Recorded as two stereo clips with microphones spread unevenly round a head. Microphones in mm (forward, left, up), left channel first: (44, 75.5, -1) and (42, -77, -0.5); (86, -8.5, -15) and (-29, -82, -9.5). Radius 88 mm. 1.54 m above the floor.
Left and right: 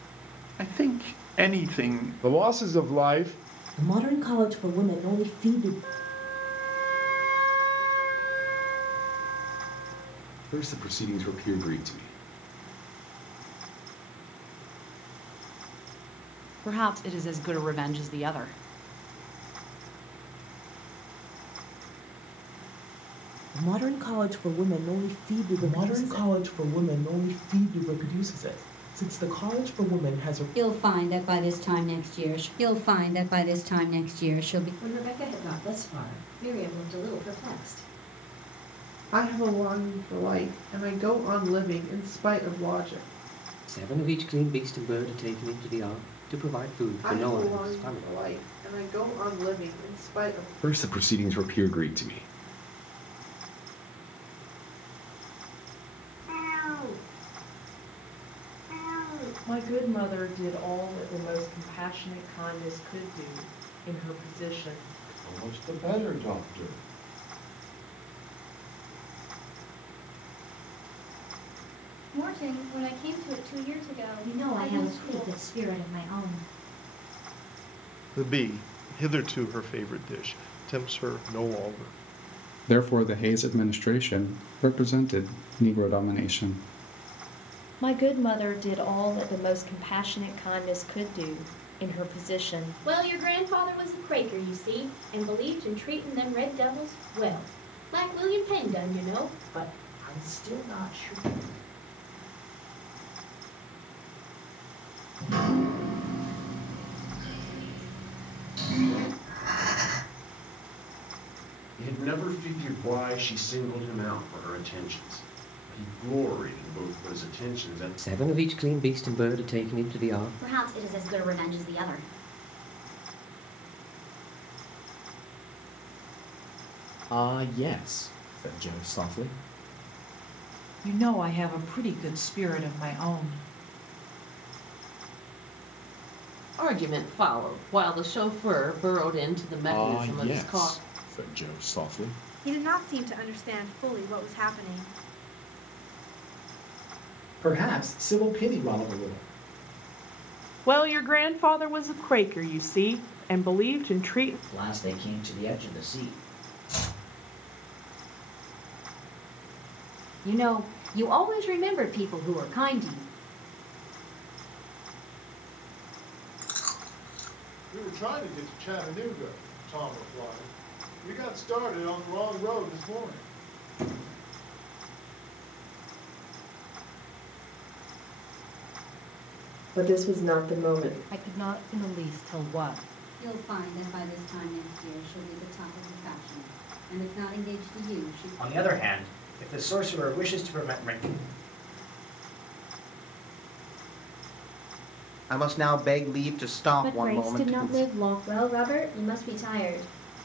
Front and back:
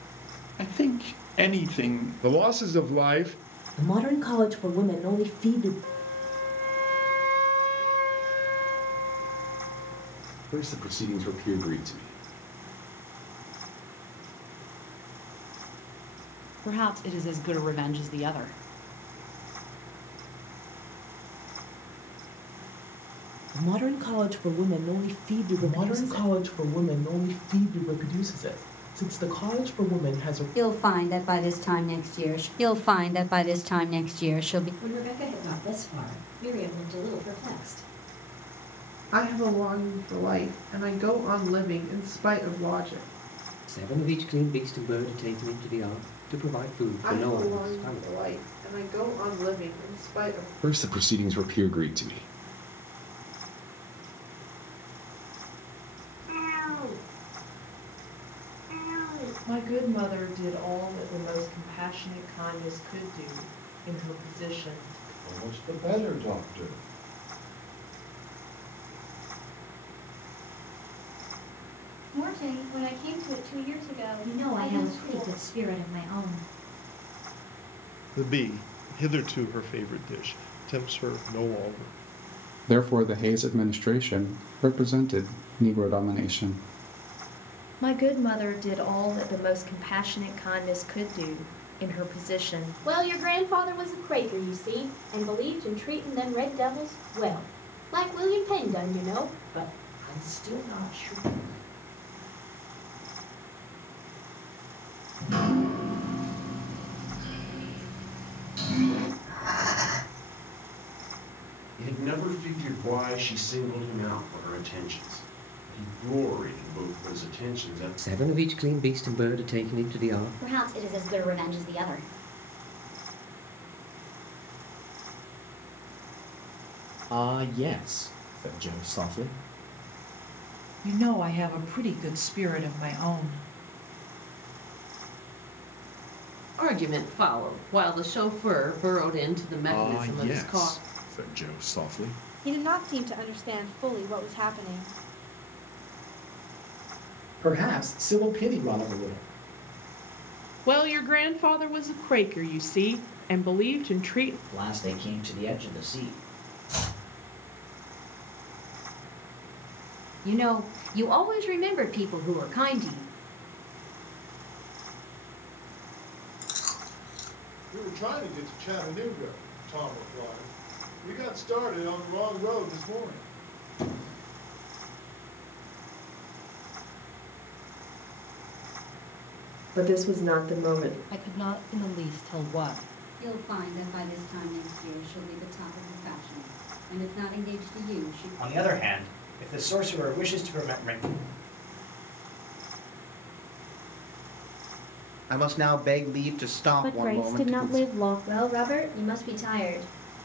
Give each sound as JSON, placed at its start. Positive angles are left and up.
{"t": 0.6, "sound": "a man speaking", "azimuth_deg": -10, "distance_m": 1.0}
{"t": 2.2, "sound": "a man speaking", "azimuth_deg": -165, "distance_m": 0.5}
{"t": 3.8, "sound": "a woman speaking", "azimuth_deg": -35, "distance_m": 1.7}
{"t": 5.8, "sound": "a flute", "azimuth_deg": -155, "distance_m": 1.1}
{"t": 10.5, "sound": "a man speaking", "azimuth_deg": 105, "distance_m": 0.9}
{"t": 16.6, "sound": "a woman speaking", "azimuth_deg": 0, "distance_m": 0.8}
{"t": 23.5, "sound": "a woman speaking", "azimuth_deg": -160, "distance_m": 0.6}
{"t": 25.6, "sound": "a woman speaking", "azimuth_deg": -35, "distance_m": 1.5}
{"t": 30.6, "sound": "a woman speaking", "azimuth_deg": -40, "distance_m": 1.5}
{"t": 32.6, "sound": "a woman speaking", "azimuth_deg": -60, "distance_m": 0.9}
{"t": 34.8, "sound": "a woman speaking", "azimuth_deg": 175, "distance_m": 3.5}
{"t": 39.1, "sound": "a woman speaking", "azimuth_deg": -155, "distance_m": 1.0}
{"t": 43.7, "sound": "a man speaking", "azimuth_deg": 0, "distance_m": 1.0}
{"t": 47.0, "sound": "a woman speaking", "azimuth_deg": -155, "distance_m": 4.0}
{"t": 50.6, "sound": "a man speaking", "azimuth_deg": 165, "distance_m": 0.6}
{"t": 56.1, "sound": "a cat meowing", "azimuth_deg": -170, "distance_m": 2.5}
{"t": 59.5, "sound": "a woman speaking", "azimuth_deg": 165, "distance_m": 2.5}
{"t": 65.2, "sound": "a man speaking", "azimuth_deg": 180, "distance_m": 3.5}
{"t": 72.1, "sound": "a woman speaking", "azimuth_deg": -155, "distance_m": 4.0}
{"t": 74.2, "sound": "a woman speaking", "azimuth_deg": -130, "distance_m": 1.9}
{"t": 78.2, "sound": "a man speaking", "azimuth_deg": 5, "distance_m": 0.6}
{"t": 82.7, "sound": "a man speaking", "azimuth_deg": 145, "distance_m": 0.5}
{"t": 87.8, "sound": "a woman speaking", "azimuth_deg": 40, "distance_m": 1.0}
{"t": 92.8, "sound": "a woman speaking", "azimuth_deg": -85, "distance_m": 2.0}
{"t": 99.5, "sound": "a man speaking", "azimuth_deg": -170, "distance_m": 4.0}
{"t": 101.2, "sound": "a squeak", "azimuth_deg": -160, "distance_m": 0.7}
{"t": 105.2, "sound": "dripping", "azimuth_deg": -155, "distance_m": 4.5}
{"t": 109.2, "sound": "breathing", "azimuth_deg": -80, "distance_m": 2.0}
{"t": 111.8, "sound": "a man speaking", "azimuth_deg": 175, "distance_m": 3.5}
{"t": 118.0, "sound": "a man speaking", "azimuth_deg": 180, "distance_m": 0.7}
{"t": 120.4, "sound": "a woman speaking", "azimuth_deg": -120, "distance_m": 2.0}
{"t": 127.1, "sound": "a man speaking", "azimuth_deg": 155, "distance_m": 0.7}
{"t": 130.8, "sound": "a woman speaking", "azimuth_deg": 175, "distance_m": 1.2}
{"t": 136.6, "sound": "a woman speaking", "azimuth_deg": -155, "distance_m": 1.3}
{"t": 139.7, "sound": "a man speaking", "azimuth_deg": 35, "distance_m": 0.7}
{"t": 142.4, "sound": "a woman speaking", "azimuth_deg": -90, "distance_m": 0.8}
{"t": 147.4, "sound": "a man speaking", "azimuth_deg": 175, "distance_m": 1.9}
{"t": 150.7, "sound": "a woman speaking", "azimuth_deg": 10, "distance_m": 0.7}
{"t": 154.5, "sound": "a man speaking", "azimuth_deg": 155, "distance_m": 1.6}
{"t": 156.7, "sound": "chopping", "azimuth_deg": 145, "distance_m": 1.6}
{"t": 160.2, "sound": "a woman speaking", "azimuth_deg": -165, "distance_m": 1.0}
{"t": 166.4, "sound": "chewing", "azimuth_deg": 10, "distance_m": 1.4}
{"t": 167.7, "sound": "a man speaking", "azimuth_deg": -175, "distance_m": 3.5}
{"t": 173.8, "sound": "a squeak", "azimuth_deg": -20, "distance_m": 0.9}
{"t": 179.8, "sound": "a woman speaking", "azimuth_deg": -150, "distance_m": 1.7}
{"t": 181.1, "sound": "a woman speaking", "azimuth_deg": -15, "distance_m": 0.9}
{"t": 183.2, "sound": "a woman speaking", "azimuth_deg": -170, "distance_m": 3.0}
{"t": 188.4, "sound": "a man speaking", "azimuth_deg": 175, "distance_m": 3.5}
{"t": 191.0, "sound": "a squeak", "azimuth_deg": -85, "distance_m": 1.1}
{"t": 195.3, "sound": "a man speaking", "azimuth_deg": 180, "distance_m": 0.8}
{"t": 196.8, "sound": "a woman speaking", "azimuth_deg": -50, "distance_m": 0.7}
{"t": 198.3, "sound": "a woman speaking", "azimuth_deg": 170, "distance_m": 3.5}